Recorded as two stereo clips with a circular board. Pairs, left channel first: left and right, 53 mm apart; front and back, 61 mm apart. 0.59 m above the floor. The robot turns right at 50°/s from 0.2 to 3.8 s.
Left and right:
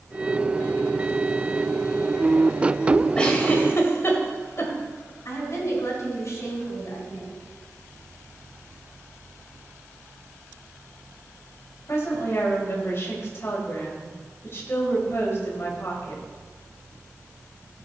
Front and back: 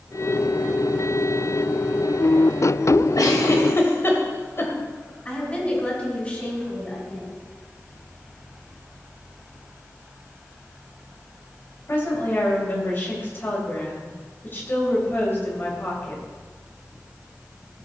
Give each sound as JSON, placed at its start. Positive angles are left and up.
{"t": 3.1, "sound": "a giggle", "azimuth_deg": 20, "distance_m": 2.0}
{"t": 5.2, "sound": "a woman speaking", "azimuth_deg": 70, "distance_m": 5.0}
{"t": 11.9, "sound": "a woman speaking", "azimuth_deg": 55, "distance_m": 3.5}